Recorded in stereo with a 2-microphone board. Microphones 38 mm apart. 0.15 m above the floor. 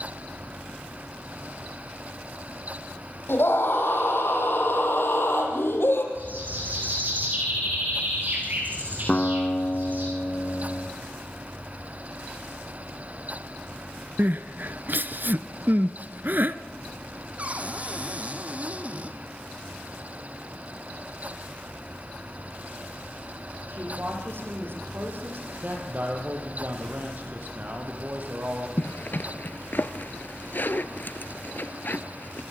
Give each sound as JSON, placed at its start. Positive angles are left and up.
{"t": 3.3, "sound": "a scream", "side_deg": 70, "distance_m": 7.5}
{"t": 6.2, "sound": "a bird", "side_deg": -45, "distance_m": 6.0}
{"t": 9.1, "sound": "a guitar", "side_deg": 25, "distance_m": 1.7}
{"t": 14.2, "sound": "crying", "side_deg": -55, "distance_m": 0.9}
{"t": 17.4, "sound": "a cupboard door", "side_deg": -35, "distance_m": 2.0}
{"t": 23.7, "sound": "a woman speaking", "side_deg": -70, "distance_m": 7.5}
{"t": 25.6, "sound": "a man speaking", "side_deg": -45, "distance_m": 5.0}
{"t": 28.8, "sound": "a zipper", "side_deg": 60, "distance_m": 0.9}